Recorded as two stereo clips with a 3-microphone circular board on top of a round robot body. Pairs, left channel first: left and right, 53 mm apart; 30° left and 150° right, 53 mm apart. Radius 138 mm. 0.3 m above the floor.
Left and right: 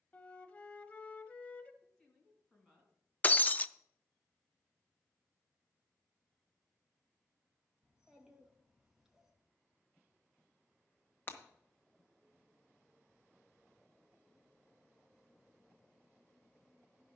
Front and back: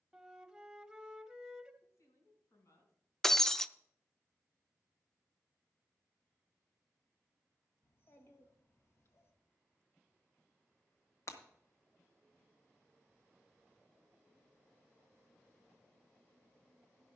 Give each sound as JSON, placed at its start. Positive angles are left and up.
{"t": 0.1, "sound": "a flute", "azimuth_deg": 135, "distance_m": 1.3}
{"t": 1.8, "sound": "a woman speaking", "azimuth_deg": 10, "distance_m": 4.0}
{"t": 3.2, "sound": "breaking glass", "azimuth_deg": 105, "distance_m": 0.7}
{"t": 7.8, "sound": "a child speaking", "azimuth_deg": -5, "distance_m": 2.5}
{"t": 11.3, "sound": "breaking glass", "azimuth_deg": 45, "distance_m": 1.4}